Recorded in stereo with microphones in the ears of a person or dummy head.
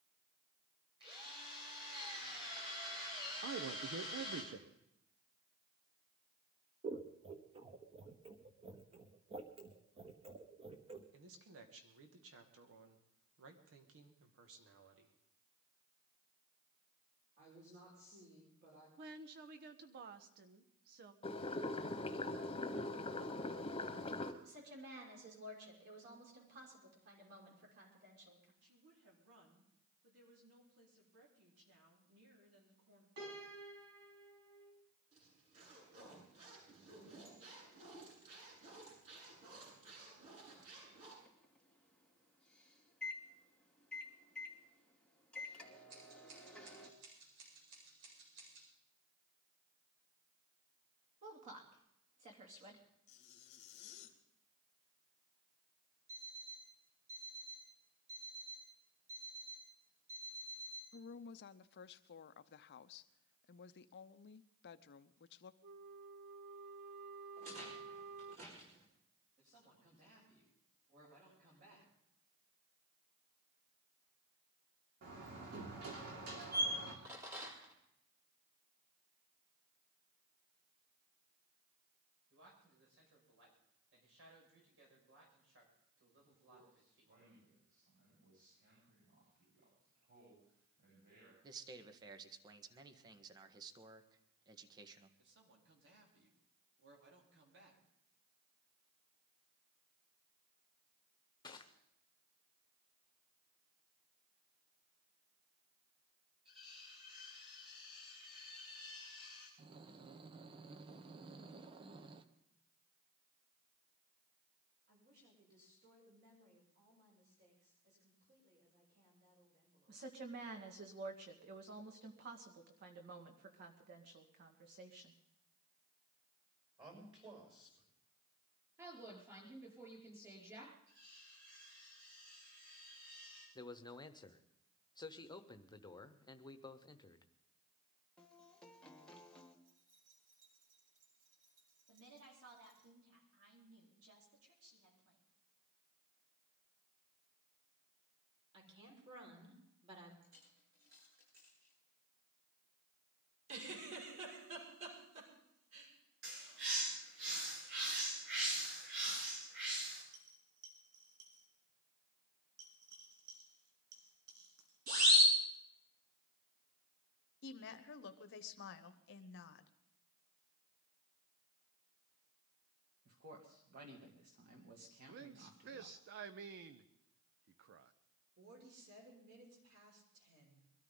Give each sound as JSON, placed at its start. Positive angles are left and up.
{"t": 1.0, "sound": "a drill", "side_deg": -30, "distance_m": 6.0}
{"t": 3.4, "sound": "a man speaking", "side_deg": -75, "distance_m": 0.9}
{"t": 6.8, "sound": "scissors", "side_deg": -30, "distance_m": 1.1}
{"t": 11.1, "sound": "a man speaking", "side_deg": -85, "distance_m": 2.0}
{"t": 17.4, "sound": "a woman speaking", "side_deg": -50, "distance_m": 5.5}
{"t": 19.0, "sound": "a woman speaking", "side_deg": -60, "distance_m": 1.1}
{"t": 21.2, "sound": "boiling", "side_deg": 30, "distance_m": 1.1}
{"t": 24.4, "sound": "a woman speaking", "side_deg": -60, "distance_m": 6.0}
{"t": 28.6, "sound": "a woman speaking", "side_deg": -90, "distance_m": 4.5}
{"t": 33.2, "sound": "a piano", "side_deg": -65, "distance_m": 10.0}
{"t": 35.1, "sound": "a zipper", "side_deg": -50, "distance_m": 8.5}
{"t": 41.2, "sound": "a microwave", "side_deg": 5, "distance_m": 3.0}
{"t": 45.9, "sound": "scissors", "side_deg": -70, "distance_m": 8.0}
{"t": 51.2, "sound": "a woman speaking", "side_deg": -40, "distance_m": 2.5}
{"t": 53.1, "sound": "a zipper", "side_deg": 40, "distance_m": 2.0}
{"t": 56.1, "sound": "an alarm clock", "side_deg": -50, "distance_m": 6.0}
{"t": 60.9, "sound": "a woman speaking", "side_deg": 60, "distance_m": 0.6}
{"t": 65.6, "sound": "a flute", "side_deg": -65, "distance_m": 1.1}
{"t": 67.4, "sound": "a rattle", "side_deg": -45, "distance_m": 5.0}
{"t": 69.4, "sound": "a man speaking", "side_deg": -55, "distance_m": 9.0}
{"t": 75.0, "sound": "a door slam", "side_deg": -60, "distance_m": 3.0}
{"t": 77.0, "sound": "a rattle", "side_deg": -15, "distance_m": 4.0}
{"t": 82.3, "sound": "a man speaking", "side_deg": -75, "distance_m": 6.5}
{"t": 86.2, "sound": "a man speaking", "side_deg": -75, "distance_m": 9.5}
{"t": 91.4, "sound": "a man speaking", "side_deg": -25, "distance_m": 1.5}
{"t": 95.2, "sound": "a man speaking", "side_deg": -70, "distance_m": 4.5}
{"t": 101.4, "sound": "crushing", "side_deg": 25, "distance_m": 1.0}
{"t": 106.5, "sound": "cutlery clinking", "side_deg": -30, "distance_m": 6.0}
{"t": 109.6, "sound": "breathing", "side_deg": -30, "distance_m": 1.0}
{"t": 114.9, "sound": "a woman speaking", "side_deg": -55, "distance_m": 7.5}
{"t": 119.9, "sound": "a woman speaking", "side_deg": -60, "distance_m": 2.0}
{"t": 126.8, "sound": "a man speaking", "side_deg": -30, "distance_m": 6.5}
{"t": 128.8, "sound": "a woman speaking", "side_deg": -20, "distance_m": 5.5}
{"t": 130.9, "sound": "cutlery clinking", "side_deg": -65, "distance_m": 6.0}
{"t": 133.6, "sound": "a man speaking", "side_deg": 25, "distance_m": 0.9}
{"t": 138.2, "sound": "a guitar", "side_deg": 5, "distance_m": 1.4}
{"t": 139.7, "sound": "keys jangling", "side_deg": -45, "distance_m": 6.0}
{"t": 141.9, "sound": "a woman speaking", "side_deg": -85, "distance_m": 5.0}
{"t": 148.5, "sound": "a woman speaking", "side_deg": -35, "distance_m": 5.0}
{"t": 150.2, "sound": "a dropped coin", "side_deg": -55, "distance_m": 8.0}
{"t": 153.5, "sound": "a giggle", "side_deg": -45, "distance_m": 5.5}
{"t": 156.2, "sound": "a bird", "side_deg": -70, "distance_m": 6.0}
{"t": 160.1, "sound": "a dropped coin", "side_deg": -60, "distance_m": 3.5}
{"t": 164.9, "sound": "a siren", "side_deg": -50, "distance_m": 4.0}
{"t": 167.4, "sound": "a woman speaking", "side_deg": 65, "distance_m": 0.9}
{"t": 173.1, "sound": "a man speaking", "side_deg": -55, "distance_m": 2.5}
{"t": 175.1, "sound": "a man speaking", "side_deg": -65, "distance_m": 0.8}
{"t": 178.4, "sound": "a woman speaking", "side_deg": -60, "distance_m": 6.5}